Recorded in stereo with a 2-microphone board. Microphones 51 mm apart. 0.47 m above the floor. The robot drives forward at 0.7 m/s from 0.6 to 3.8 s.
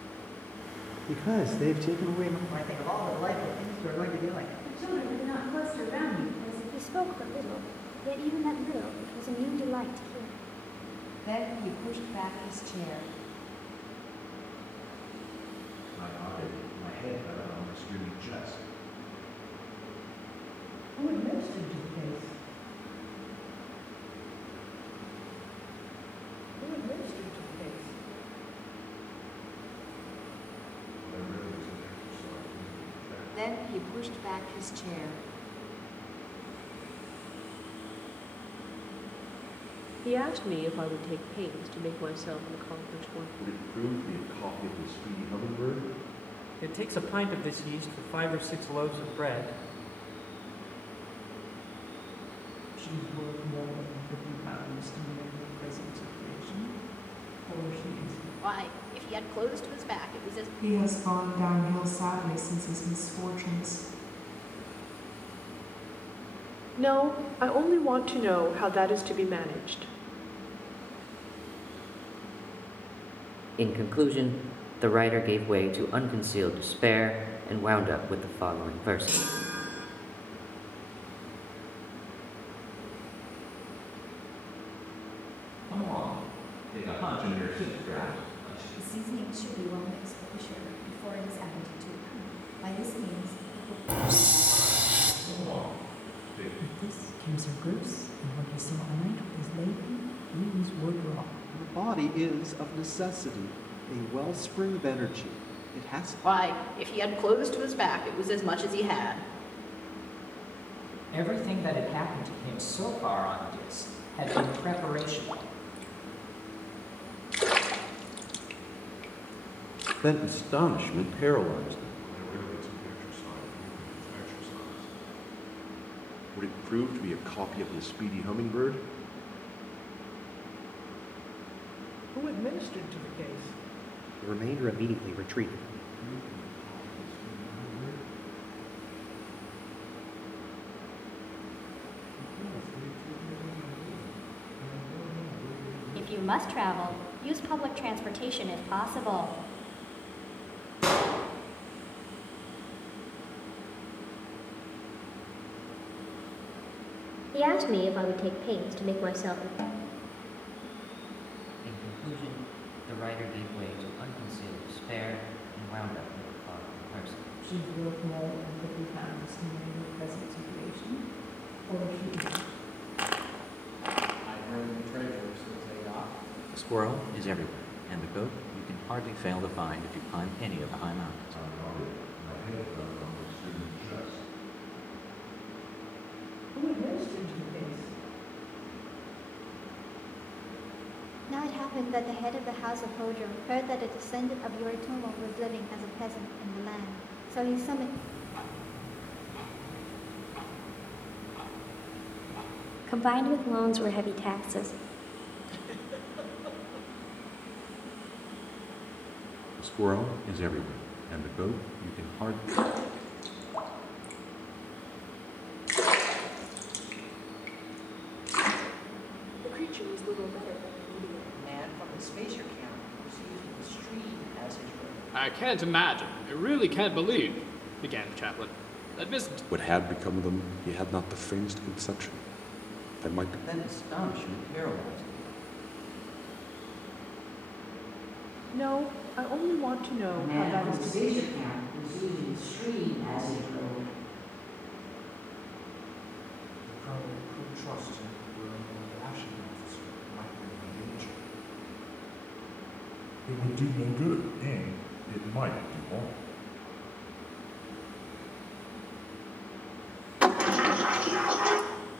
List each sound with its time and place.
1.1 s a man speaking: 15° right (ahead or behind), 1.1 m
2.5 s a man speaking: 75° left (ahead or behind), 3 m; by 4.5 s 70° left (ahead or behind), 3.5 m
4.7 s a woman speaking: 35° left (ahead or behind), 3 m
6.7 s a woman speaking: 20° right (ahead or behind), 1.3 m
11.2 s a woman speaking: 75° left (ahead or behind), 3 m
15.9 s a man speaking: 75° left (ahead or behind), 5 m
21.0 s a woman speaking: 45° right (ahead or behind), 2.5 m
26.6 s a woman speaking: 45° left (ahead or behind), 2.0 m
31.0 s a man speaking: 55° left (ahead or behind), 3 m
33.4 s a woman speaking: 5° right (ahead or behind), 1.7 m
40.0 s a woman speaking: 10° right (ahead or behind), 1.0 m
43.4 s a man speaking: 50° left (ahead or behind), 1.7 m
46.6 s a man speaking: 50° left (ahead or behind), 1.5 m
52.8 s a woman speaking: 65° left (ahead or behind), 3 m
58.4 s a man speaking: 15° right (ahead or behind), 1.0 m
60.6 s a woman speaking: 50° right (ahead or behind), 3.5 m
66.8 s a woman speaking: 30° right (ahead or behind), 1.0 m
73.6 s a man speaking: 40° right (ahead or behind), 0.9 m
79.1 s a chime: 30° right (ahead or behind), 1.3 m
85.7 s a man speaking: 5° right (ahead or behind), 3.5 m
88.8 s a woman speaking: 15° left (ahead or behind), 4 m
93.9 s a hiss: 25° right (ahead or behind), 1.4 m
95.2 s a man speaking: 40° right (ahead or behind), 7.5 m
96.6 s a woman speaking: 55° left (ahead or behind), 2.5 m
101.5 s a man speaking: 15° right (ahead or behind), 0.8 m
106.2 s a man speaking: 25° left (ahead or behind), 1.4 m
111.1 s a man speaking: 75° left (ahead or behind), 3.5 m
114.3 s a splash: 20° left (ahead or behind), 1.1 m
120.0 s a man speaking: 50° left (ahead or behind), 1.0 m
122.0 s a man speaking: 40° left (ahead or behind), 4 m
126.3 s a man speaking: 15° left (ahead or behind), 0.7 m
132.2 s a woman speaking: 30° left (ahead or behind), 1.1 m
134.2 s a man speaking: 25° right (ahead or behind), 0.7 m
135.7 s a man speaking: 40° left (ahead or behind), 6 m
142.2 s a man speaking: 45° right (ahead or behind), 4.5 m
145.9 s a woman speaking: 20° right (ahead or behind), 1.2 m
150.8 s an explosion: 15° left (ahead or behind), 5 m
157.3 s a woman speaking: 20° right (ahead or behind), 1.3 m
159.6 s a snare drum: 65° left (ahead or behind), 0.6 m
161.6 s a man speaking: 35° left (ahead or behind), 4 m
167.4 s a woman speaking: 60° left (ahead or behind), 9 m
172.1 s a crack: 30° right (ahead or behind), 0.9 m
174.2 s a man speaking: 5° right (ahead or behind), 2.5 m
176.5 s a man speaking: 20° left (ahead or behind), 1.1 m
181.3 s a man speaking: 45° right (ahead or behind), 6.5 m
186.6 s a woman speaking: 30° right (ahead or behind), 2.5 m
191.3 s a woman speaking: 15° right (ahead or behind), 1.1 m
198.0 s ticking: 45° left (ahead or behind), 2 m
202.9 s a woman speaking: 20° left (ahead or behind), 0.9 m
205.5 s a giggle: 10° left (ahead or behind), 1.9 m
209.6 s a man speaking: 20° right (ahead or behind), 0.8 m
212.5 s a splash: 85° left, 1.8 m
219.4 s a woman speaking: 40° right (ahead or behind), 1.4 m
221.3 s a woman speaking: 25° right (ahead or behind), 2.5 m
225.1 s a man speaking: 5° left (ahead or behind), 0.8 m
229.5 s a man speaking: 5° left (ahead or behind), 0.7 m
233.5 s a man speaking: 60° left (ahead or behind), 3 m
238.5 s a woman speaking: 30° right (ahead or behind), 0.8 m
240.1 s a woman speaking: 30° right (ahead or behind), 4 m
246.7 s a man speaking: 60° left (ahead or behind), 3.5 m
253.3 s a man speaking: 55° left (ahead or behind), 1.8 m
260.2 s a sliding door: 25° right (ahead or behind), 1.0 m